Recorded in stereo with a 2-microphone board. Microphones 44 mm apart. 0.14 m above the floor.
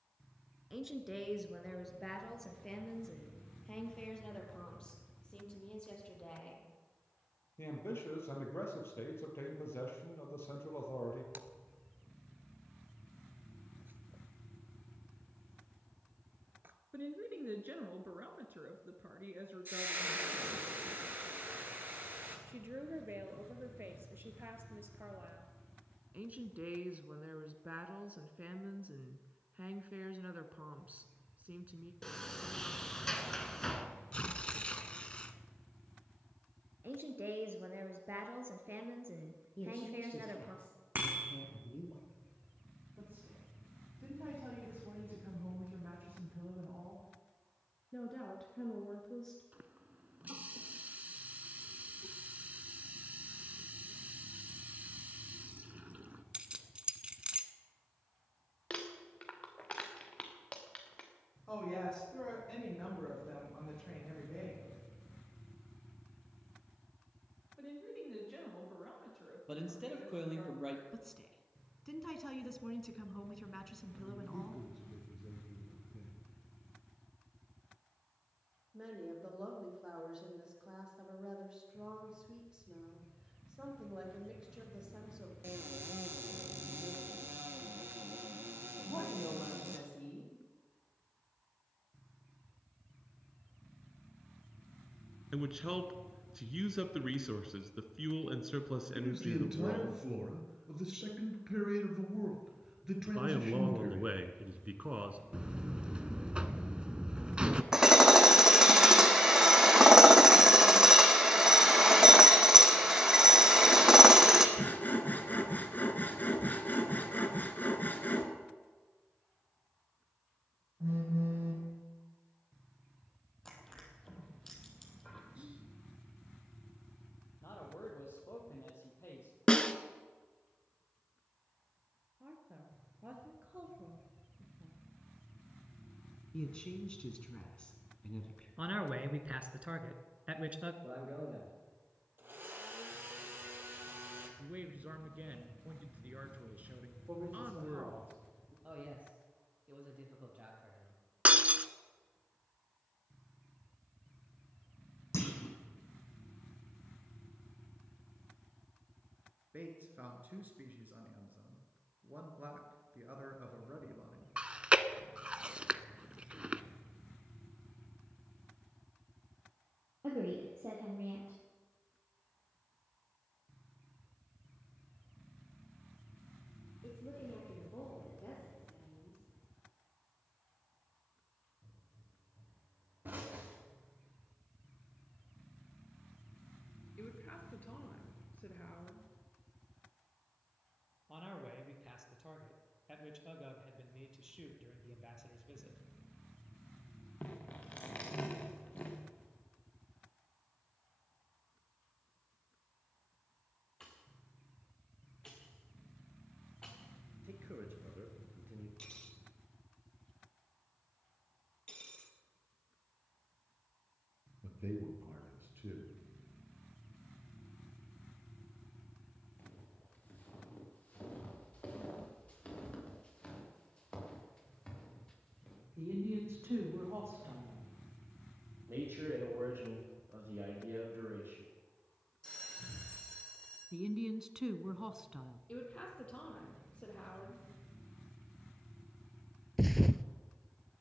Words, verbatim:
Ancient days when there was battles and famines and hang fairs and other pomps seem to me as yesterday. The ambitious and aggressive states obtained possession of the central authority. But in reading the general barometer of the party as regarded She drew her veil over her face as she passed Miss Carlyle. Ancient days when there was battles and famines and hang fairs and other pomps seem to me Ancient days when there was battles and famines and hang fairs and other pomps. New one. But stay. Didn't I tell you this morning to come home with your mattress and pillow and all? No doubt, Hemmelworth was... Oh yes, there are any number of them on the train every day. But in reading the general barometer of... But instead of coiling for bright... But stay. Didn't I tell you this morning to come home with your mattress and pillow and all? Many of the lovely flowers in this class have a rather strong, sweet smell. Something like a mixture of the scents of... What no one says he? And which help to use up the resources, the fuel and surplus energy of the world. Flora of the second period of the world. The if I am long period. on the way, it is because... Not a word was spoken as he paced. Arthur, Arthur Culver, he said. He had changed his dress and had appeared. On our way, we passed the target, at which a... But I'm going now. He waved his arm again and pointed to the archway, shouting, "Onward!" Oh yes, it was a difficult job for him. Bates found two species on Amazon, one black, the other of a ruddy line. Agreed, said Henriette. It's looking after the bull that does it, said Ames. It would pass the time, said Howard. On our way, we passed the target, at which Uggug had been made to shoot during the ambassador's visit. Take courage, brother, continued. But they were pirates, too. The Indians, too, were hostile. Nature and origin of the idea of duration. The Indians, too, were hostile. It would pass the time, said Howard.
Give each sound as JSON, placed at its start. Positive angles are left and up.
{"t": 0.7, "sound": "a woman speaking", "side_deg": -10, "distance_m": 2.0}
{"t": 7.6, "sound": "a man speaking", "side_deg": 65, "distance_m": 4.0}
{"t": 11.3, "sound": "a splash", "side_deg": -50, "distance_m": 0.8}
{"t": 16.9, "sound": "a woman speaking", "side_deg": -50, "distance_m": 1.6}
{"t": 19.6, "sound": "frying", "side_deg": -50, "distance_m": 2.5}
{"t": 22.5, "sound": "a woman speaking", "side_deg": -60, "distance_m": 2.5}
{"t": 26.1, "sound": "a woman speaking", "side_deg": -35, "distance_m": 1.2}
{"t": 32.0, "sound": "a sliding door", "side_deg": 15, "distance_m": 1.7}
{"t": 34.1, "sound": "tearing paper", "side_deg": 30, "distance_m": 1.0}
{"t": 36.8, "sound": "a woman speaking", "side_deg": -55, "distance_m": 2.5}
{"t": 39.6, "sound": "a woman speaking", "side_deg": 40, "distance_m": 3.5}
{"t": 41.0, "sound": "a bicycle bell", "side_deg": -55, "distance_m": 6.0}
{"t": 43.0, "sound": "a woman speaking", "side_deg": -50, "distance_m": 7.0}
{"t": 47.9, "sound": "a woman speaking", "side_deg": 15, "distance_m": 2.0}
{"t": 49.5, "sound": "a running tap", "side_deg": -40, "distance_m": 0.9}
{"t": 56.3, "sound": "keys jangling", "side_deg": -25, "distance_m": 0.9}
{"t": 58.7, "sound": "crumpling", "side_deg": 25, "distance_m": 3.0}
{"t": 61.5, "sound": "a woman speaking", "side_deg": 15, "distance_m": 7.5}
{"t": 67.6, "sound": "a woman speaking", "side_deg": 0, "distance_m": 10.0}
{"t": 69.5, "sound": "a man speaking", "side_deg": -15, "distance_m": 3.0}
{"t": 70.9, "sound": "a woman speaking", "side_deg": 5, "distance_m": 1.7}
{"t": 73.9, "sound": "a man speaking", "side_deg": -5, "distance_m": 2.5}
{"t": 78.7, "sound": "a woman speaking", "side_deg": -20, "distance_m": 5.0}
{"t": 85.4, "sound": "a cupboard door", "side_deg": -55, "distance_m": 1.6}
{"t": 88.8, "sound": "a woman speaking", "side_deg": 50, "distance_m": 8.5}
{"t": 95.3, "sound": "a man speaking", "side_deg": -10, "distance_m": 1.4}
{"t": 99.0, "sound": "a man speaking", "side_deg": -10, "distance_m": 2.5}
{"t": 103.1, "sound": "a man speaking", "side_deg": -30, "distance_m": 1.3}
{"t": 105.3, "sound": "a buzzer", "side_deg": -25, "distance_m": 0.9}
{"t": 107.7, "sound": "hammering", "side_deg": -15, "distance_m": 2.0}
{"t": 114.6, "sound": "sawing", "side_deg": 45, "distance_m": 1.6}
{"t": 120.8, "sound": "a phone buzzing", "side_deg": -80, "distance_m": 7.0}
{"t": 123.5, "sound": "crushing", "side_deg": 15, "distance_m": 3.5}
{"t": 125.3, "sound": "whispering", "side_deg": -30, "distance_m": 2.5}
{"t": 127.4, "sound": "a man speaking", "side_deg": 70, "distance_m": 5.0}
{"t": 129.5, "sound": "a snare drum", "side_deg": 20, "distance_m": 1.0}
{"t": 132.2, "sound": "a woman speaking", "side_deg": -40, "distance_m": 3.0}
{"t": 136.3, "sound": "a woman speaking", "side_deg": 25, "distance_m": 1.4}
{"t": 138.6, "sound": "a man speaking", "side_deg": -30, "distance_m": 1.7}
{"t": 140.8, "sound": "a man speaking", "side_deg": -30, "distance_m": 7.5}
{"t": 142.2, "sound": "a blender", "side_deg": -50, "distance_m": 2.5}
{"t": 144.4, "sound": "a man speaking", "side_deg": -35, "distance_m": 1.8}
{"t": 147.1, "sound": "a man speaking", "side_deg": -50, "distance_m": 8.0}
{"t": 148.6, "sound": "a man speaking", "side_deg": -35, "distance_m": 4.5}
{"t": 151.2, "sound": "breaking glass", "side_deg": -30, "distance_m": 0.6}
{"t": 155.1, "sound": "a clunk", "side_deg": 80, "distance_m": 3.0}
{"t": 159.5, "sound": "a man speaking", "side_deg": -45, "distance_m": 2.5}
{"t": 164.4, "sound": "chewing", "side_deg": -30, "distance_m": 0.6}
{"t": 170.0, "sound": "a woman speaking", "side_deg": -65, "distance_m": 3.5}
{"t": 176.8, "sound": "a woman speaking", "side_deg": 55, "distance_m": 4.5}
{"t": 181.6, "sound": "a pop", "side_deg": -50, "distance_m": 5.5}
{"t": 187.0, "sound": "a woman speaking", "side_deg": 35, "distance_m": 2.5}
{"t": 191.1, "sound": "a man speaking", "side_deg": -15, "distance_m": 3.5}
{"t": 197.2, "sound": "dripping", "side_deg": 35, "distance_m": 3.0}
{"t": 203.8, "sound": "a pop", "side_deg": 20, "distance_m": 4.5}
{"t": 207.2, "sound": "a man speaking", "side_deg": -55, "distance_m": 2.5}
{"t": 208.8, "sound": "cutlery clinking", "side_deg": 20, "distance_m": 2.0}
{"t": 214.4, "sound": "a man speaking", "side_deg": -55, "distance_m": 3.5}
{"t": 219.4, "sound": "footsteps", "side_deg": 45, "distance_m": 7.0}
{"t": 225.8, "sound": "a woman speaking", "side_deg": -75, "distance_m": 6.5}
{"t": 228.7, "sound": "a man speaking", "side_deg": -65, "distance_m": 6.5}
{"t": 232.2, "sound": "a bell", "side_deg": 15, "distance_m": 7.0}
{"t": 233.7, "sound": "a woman speaking", "side_deg": -10, "distance_m": 1.1}
{"t": 235.5, "sound": "a woman speaking", "side_deg": 25, "distance_m": 5.0}
{"t": 239.6, "sound": "a thud", "side_deg": 5, "distance_m": 0.6}